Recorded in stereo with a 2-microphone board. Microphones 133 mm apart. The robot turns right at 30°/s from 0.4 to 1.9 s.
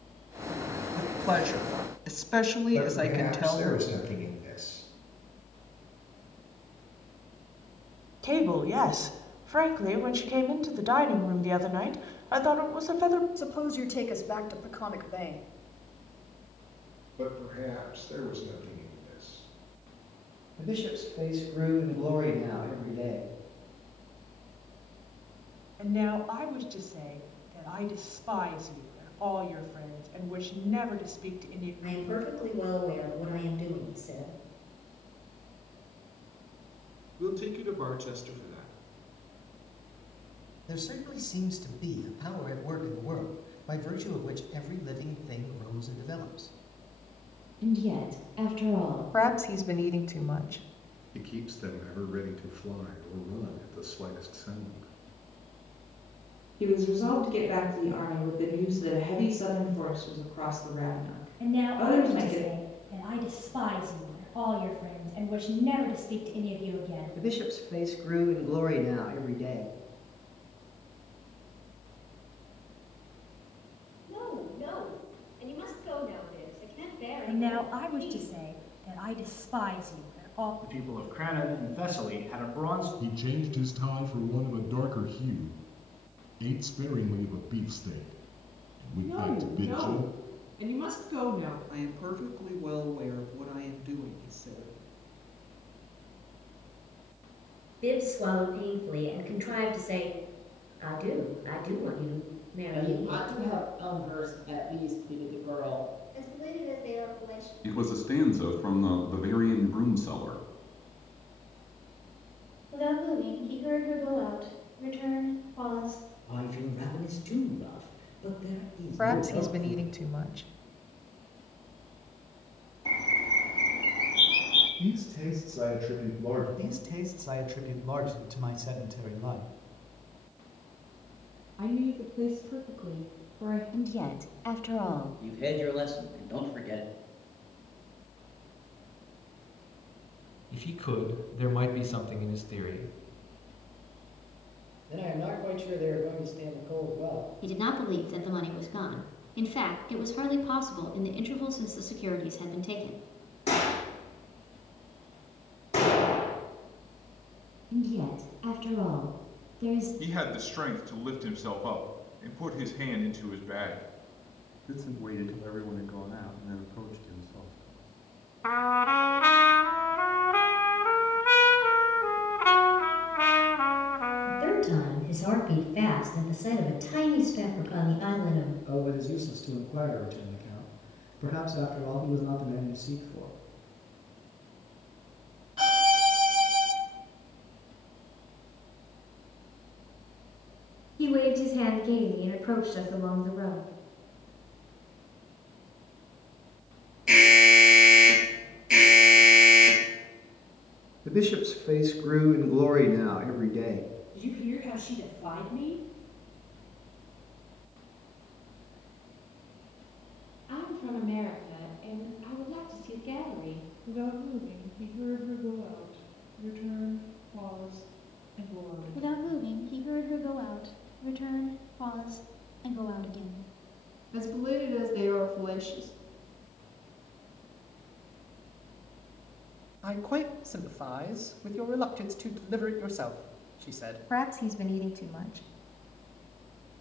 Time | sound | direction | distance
0.9 | a woman speaking | 20° right (ahead or behind) | 1.3 m
2.7 | a man speaking | 65° left (ahead or behind) | 4.5 m
8.2 | a woman speaking | 30° right (ahead or behind) | 1.2 m
13.4 | a woman speaking | 20° left (ahead or behind) | 1.2 m
17.2 | a man speaking | 55° right (ahead or behind) | 5.5 m
20.6 | a man speaking | 35° right (ahead or behind) | 6 m
25.8 | a woman speaking | 35° right (ahead or behind) | 1.4 m
31.8 | a woman speaking | 60° left (ahead or behind) | 4 m
37.2 | a man speaking | 55° right (ahead or behind) | 2.5 m
40.7 | a man speaking | 35° left (ahead or behind) | 1.7 m
47.6 | a woman speaking | 40° right (ahead or behind) | 4.5 m
49.1 | a woman speaking | 20° left (ahead or behind) | 1.1 m
51.1 | a man speaking | 5° right (ahead or behind) | 3.5 m
56.6 | a woman speaking | 50° left (ahead or behind) | 3 m
61.4 | a woman speaking | 35° right (ahead or behind) | 6 m
67.2 | a man speaking | centre (ahead or behind) | 3 m
74.1 | a woman speaking | 60° left (ahead or behind) | 6 m
77.3 | a woman speaking | 20° right (ahead or behind) | 1.7 m
80.6 | a man speaking | 15° right (ahead or behind) | 2.5 m
83.0 | a man speaking | 40° right (ahead or behind) | 2.5 m
89.0 | a woman speaking | 45° right (ahead or behind) | 2.5 m
91.7 | a woman speaking | 55° right (ahead or behind) | 2 m
97.8 | a woman speaking | 70° right (ahead or behind) | 4 m
102.7 | a woman speaking | 75° right (ahead or behind) | 6.5 m
106.1 | a woman speaking | 55° left (ahead or behind) | 5.5 m
107.6 | a man speaking | 20° left (ahead or behind) | 1.6 m
112.7 | a woman speaking | 10° left (ahead or behind) | 6 m
116.3 | a man speaking | 55° left (ahead or behind) | 5 m
119.0 | a woman speaking | centre (ahead or behind) | 1.1 m
122.8 | a bird | 40° left (ahead or behind) | 1.3 m
124.8 | a man speaking | 30° right (ahead or behind) | 4 m
126.6 | a man speaking | 40° right (ahead or behind) | 1.7 m
131.6 | a woman speaking | 40° right (ahead or behind) | 1.9 m
133.7 | a woman speaking | 20° left (ahead or behind) | 1.1 m
135.2 | a man speaking | centre (ahead or behind) | 3.5 m
140.5 | a man speaking | 55° left (ahead or behind) | 1.9 m
144.9 | a man speaking | 75° right (ahead or behind) | 5 m
147.4 | a woman speaking | 45° left (ahead or behind) | 1.9 m
153.5 | a gunshot | 50° left (ahead or behind) | 7 m
157.7 | a woman speaking | 60° right (ahead or behind) | 3 m
160.0 | a man speaking | 25° right (ahead or behind) | 2 m
164.7 | a man speaking | 25° left (ahead or behind) | 1.7 m
168.4 | a trumpet | 15° left (ahead or behind) | 0.9 m
174.3 | a woman speaking | 65° left (ahead or behind) | 5 m
178.7 | a man speaking | 70° left (ahead or behind) | 3.5 m
185.6 | a violin | 45° right (ahead or behind) | 1.0 m
191.0 | a woman speaking | 25° left (ahead or behind) | 3.5 m
197.1 | an alarm | 5° right (ahead or behind) | 3.5 m
201.1 | a man speaking | 25° right (ahead or behind) | 2.5 m
204.1 | a woman speaking | 75° left (ahead or behind) | 6.5 m
210.5 | a woman speaking | 40° left (ahead or behind) | 6 m
213.9 | a woman speaking | 45° right (ahead or behind) | 5 m
218.9 | a woman speaking | 40° left (ahead or behind) | 1.6 m
224.1 | a woman speaking | 60° right (ahead or behind) | 3.5 m
229.8 | a man speaking | 20° right (ahead or behind) | 1.0 m
234.1 | a woman speaking | 15° left (ahead or behind) | 1.3 m